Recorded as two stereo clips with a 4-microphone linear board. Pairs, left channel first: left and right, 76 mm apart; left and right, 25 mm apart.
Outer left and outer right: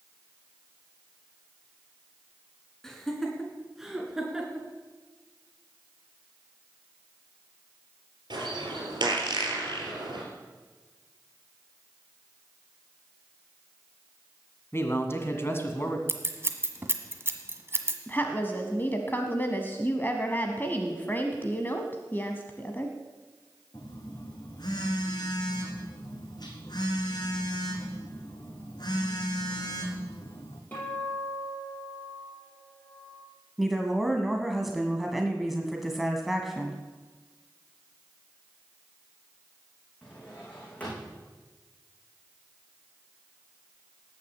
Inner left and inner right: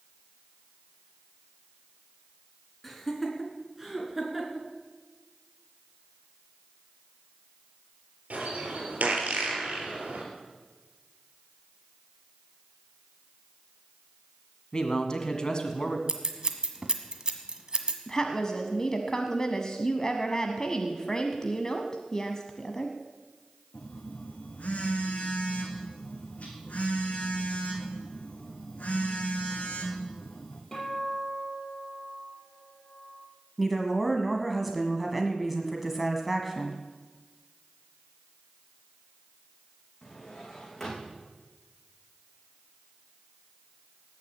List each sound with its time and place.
2.8 s laughter: 5° left (ahead or behind), 3 m; by 4.7 s 10° right (ahead or behind), 3.5 m
8.3 s a bird: 70° right (ahead or behind), 3.5 m
14.7 s a man speaking: 30° left (ahead or behind), 1.8 m
16.1 s scissors: 30° right (ahead or behind), 1.3 m
18.1 s a woman speaking: 25° left (ahead or behind), 1.1 m
23.7 s a phone buzzing: 60° left (ahead or behind), 2.5 m
30.7 s a guitar: 25° left (ahead or behind), 6.5 m
33.6 s a woman speaking: centre (ahead or behind), 1.1 m
40.0 s a drawer: 20° left (ahead or behind), 5 m